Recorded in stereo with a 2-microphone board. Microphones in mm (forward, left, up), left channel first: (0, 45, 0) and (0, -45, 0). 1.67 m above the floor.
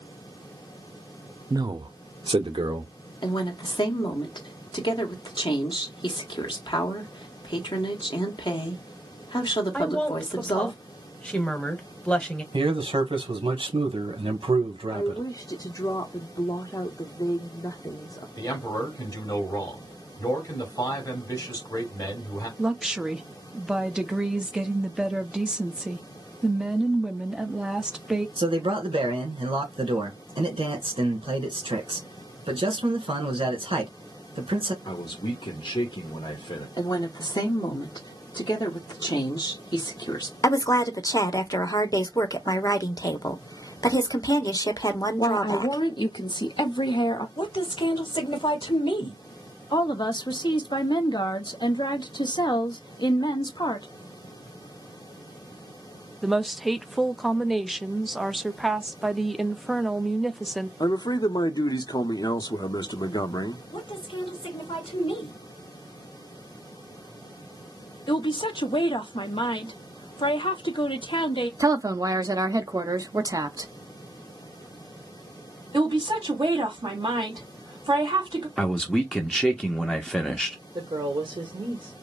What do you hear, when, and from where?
1.5 s a man speaking: 40° right (ahead or behind), 0.5 m; by 2.9 s 60° right (ahead or behind), 1.0 m
3.2 s a woman speaking: 55° left (ahead or behind), 1.4 m
9.7 s a woman speaking: 10° left (ahead or behind), 1.0 m
12.5 s a man speaking: 80° right, 1.2 m
14.9 s a woman speaking: 45° left (ahead or behind), 0.7 m
18.4 s a man speaking: 45° left (ahead or behind), 1.8 m
22.6 s a woman speaking: 10° right (ahead or behind), 0.7 m
28.4 s a man speaking: 75° right (ahead or behind), 1.6 m
34.9 s a man speaking: 60° left (ahead or behind), 1.1 m
36.8 s a woman speaking: 50° left (ahead or behind), 1.2 m
40.4 s a woman speaking: 45° left (ahead or behind), 0.8 m
45.2 s a woman speaking: 55° left (ahead or behind), 0.9 m
47.4 s a woman speaking: 65° left (ahead or behind), 1.0 m
49.7 s a woman speaking: 55° left (ahead or behind), 0.8 m
56.2 s a woman speaking: centre (ahead or behind), 0.5 m
60.8 s a man speaking: 50° left (ahead or behind), 0.6 m
63.7 s a woman speaking: 75° left (ahead or behind), 2.0 m
68.1 s a woman speaking: 65° left (ahead or behind), 0.9 m
71.6 s a woman speaking: 40° right (ahead or behind), 0.7 m
75.7 s a woman speaking: 55° right (ahead or behind), 2.5 m
78.6 s a man speaking: 5° left (ahead or behind), 0.7 m
80.8 s a woman speaking: 60° right (ahead or behind), 1.2 m